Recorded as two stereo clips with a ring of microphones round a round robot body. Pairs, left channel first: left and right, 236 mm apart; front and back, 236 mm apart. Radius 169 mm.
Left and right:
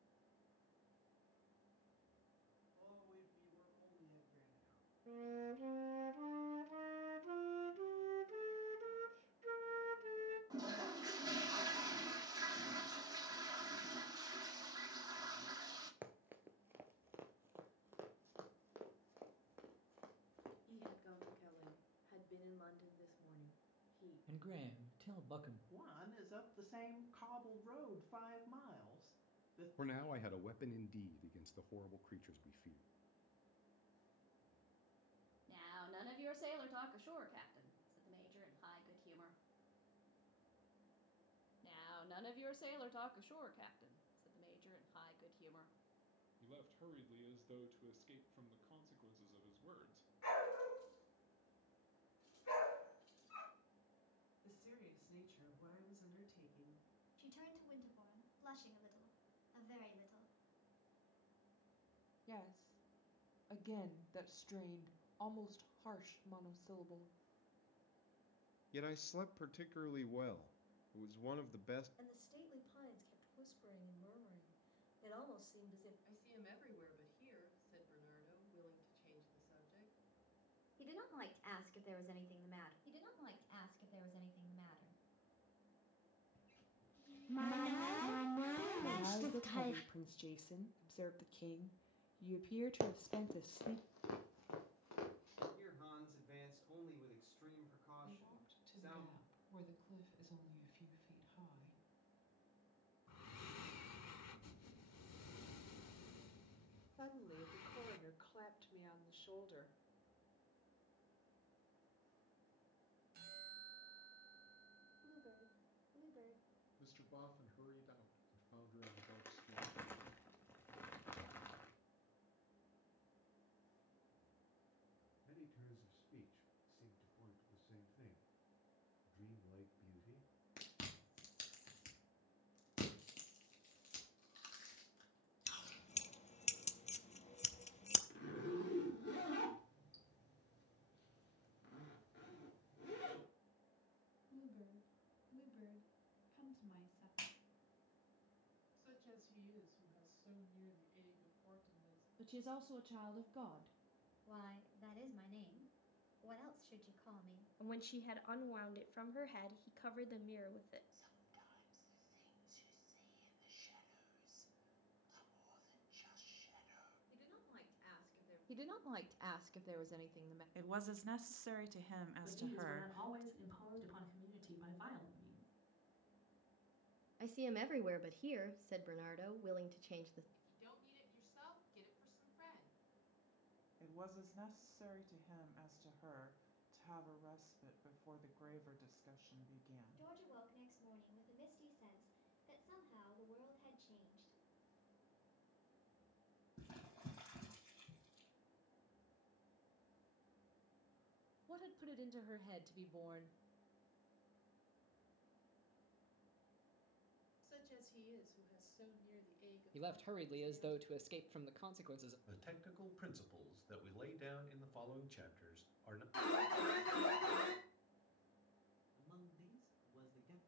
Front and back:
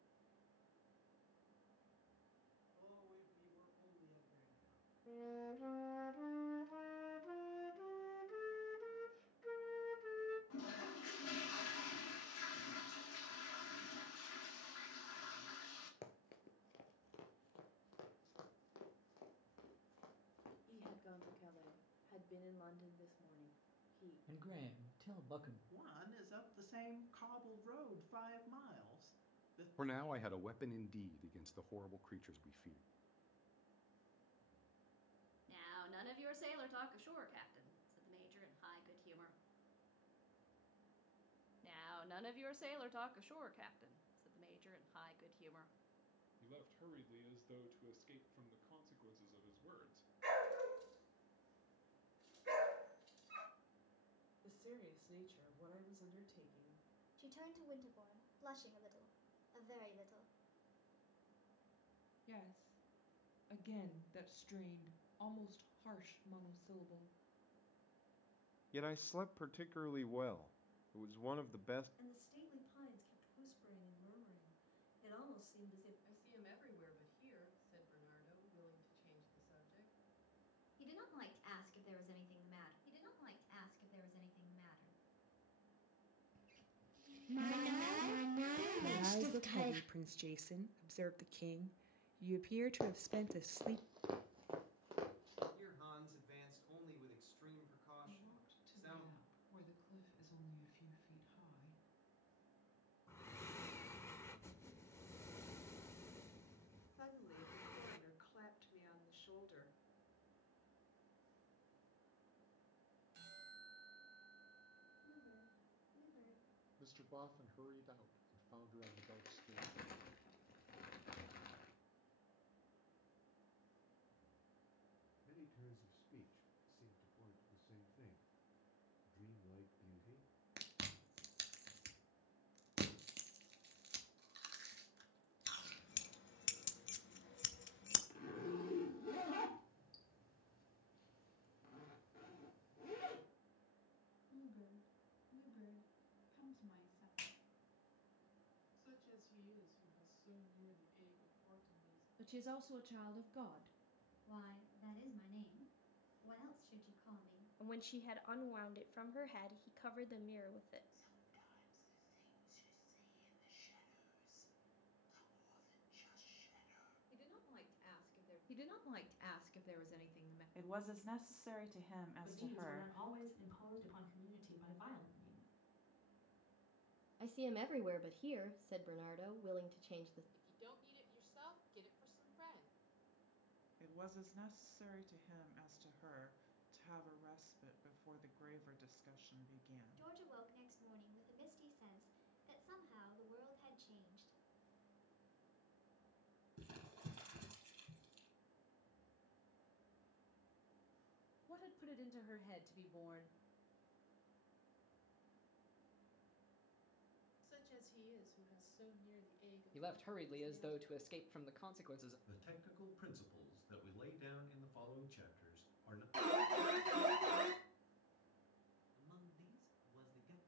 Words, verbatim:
Oh, if we were only at three and a half. He had gone to Calais, had been in London this morning. He... And Graham, tell Buckham. One is up the same cobbled road five miles. The For now I had a weapon indeed against the horrible creatures we feared. Now, none of your sailor talk ashore, Captain, said the Major in high good humor. Now, none of your sailor talk ashore, Captain, said the Major in high good humor. He left hurriedly as though to escape from the consequences of his words. The serious nature of what I was undertaking. She turned to Winterbourne, blushing a little, a very little. Yes. Again, that strained, almost harsh monosyllable. Yet I slept particularly well. It was one of the best... And the stately pines kept whispering and murmuring. It almost seemed as if... I see him everywhere but here, said Bernardo, willing to change the subject. He did not like to ask if there was anything the matter. He did not like to ask if there was anything the matter. My master of Calais, Prince Jason, observed the king. You appear to have spent a sleep... Here Hans advanced only with extreme precaution. They walked to Sound... the gap, where the cliff is only a few feet high. Suddenly the coroner clapped me on the shoulder. Bluebird, Bluebird. Mister Boffin hurried out and found her on the dark street. Many turns of speech seemed to point to the same thing. Dreamlike beauty. Bluebird, Bluebird, come to my supper. Such as he is who has so near the egg of Fortune is. But she is also a child of God. Why, that is my name. What else should you call me? And when she had unwound it from her head, he covered the mirror with it. Sometimes the things you see in the shadows are more than just shadow. He did not like to ask if there. He did not like to ask if there was anything the matter. It was as necessary to him as but to her. Were not always imposed upon community by violent means. I see him everywhere but here, said Bernardo, willing to change the... If you don't need it yourself, get it for some friend. It was as necessary to him as to her to have a respite before the graver discussion began. George awoke next morning with a misty sense that somehow the world had changed. What had put it into her head to be born? Such as he is who has so near the egg of... He left hurriedly as though to escape from the consequences. The technical principles that we lay down in the following chapters are not... Among these was the get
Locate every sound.
2.8 s a man speaking: 145° right, 2.5 m
5.1 s a flute: 90° right, 1.0 m
10.5 s a toilet flushing: 15° right, 1.4 m
16.0 s running footsteps: 15° right, 0.7 m; by 21.7 s 10° right, 3.5 m
20.7 s a woman speaking: 55° left, 2.5 m
24.3 s a man speaking: 130° right, 1.1 m
25.7 s a woman speaking: 175° right, 1.8 m
29.8 s a man speaking: 85° left, 0.7 m
35.5 s a woman speaking: 165° right, 1.6 m
41.6 s a woman speaking: 105° left, 1.0 m
46.4 s a man speaking: 145° right, 1.0 m
50.2 s a dog barking: 135° left, 3.5 m
54.4 s a woman speaking: 115° left, 3 m
57.2 s a woman speaking: 105° left, 2.5 m
62.3 s a woman speaking: 20° left, 1.5 m
68.7 s a man speaking: 80° left, 0.6 m
72.0 s a woman speaking: 15° left, 3.5 m
76.0 s a woman speaking: 40° left, 4 m
80.8 s a woman speaking: 10° left, 3 m
82.8 s a woman speaking: 20° left, 4.5 m
86.3 s a cupboard door: 165° left, 0.8 m
88.8 s a woman speaking: 150° left, 0.6 m
92.8 s running footsteps: 65° right, 0.8 m; by 95.5 s 110° left, 3 m
95.5 s a man speaking: 175° right, 2.5 m
98.0 s a woman speaking: 20° left, 5 m
103.1 s breathing: 80° left, 0.9 m
107.0 s a woman speaking: 20° left, 2 m
113.1 s a bell: 140° right, 0.6 m
115.0 s a woman speaking: 15° right, 1.9 m
116.8 s a man speaking: 115° left, 1.1 m
118.8 s crumpling: 15° left, 1.3 m
125.2 s a man speaking: 55° left, 1.7 m
130.6 s chewing: 145° left, 1.3 m
135.5 s keys jangling: 30° left, 0.8 m
138.1 s a zipper: 50° left, 2.5 m
144.3 s a woman speaking: 40° left, 4.5 m
147.2 s a clap: 15° left, 5 m
148.8 s a woman speaking: 10° right, 4.5 m
152.2 s a woman speaking: 155° right, 0.8 m
154.3 s a woman speaking: 5° left, 3.5 m
157.6 s a woman speaking: 45° left, 1.1 m
160.9 s whispering: 15° right, 4 m
167.1 s a woman speaking: 50° left, 3 m
168.5 s a woman speaking: 25° right, 1.0 m
170.6 s a woman speaking: 95° right, 0.7 m
172.2 s a woman speaking: 15° right, 5 m
177.2 s a woman speaking: 125° right, 0.6 m
180.3 s a woman speaking: 110° left, 2.5 m
183.8 s a woman speaking: 165° right, 0.8 m
190.0 s a woman speaking: 160° left, 2 m
196.6 s crumpling: 170° left, 3.5 m
201.5 s a woman speaking: 55° right, 1.0 m
207.4 s a woman speaking: 40° left, 3 m
209.7 s a man speaking: 80° right, 0.8 m
212.3 s a man speaking: straight ahead, 3.5 m
216.1 s an alarm: 125° left, 2.5 m
218.9 s a man speaking: 175° right, 1.9 m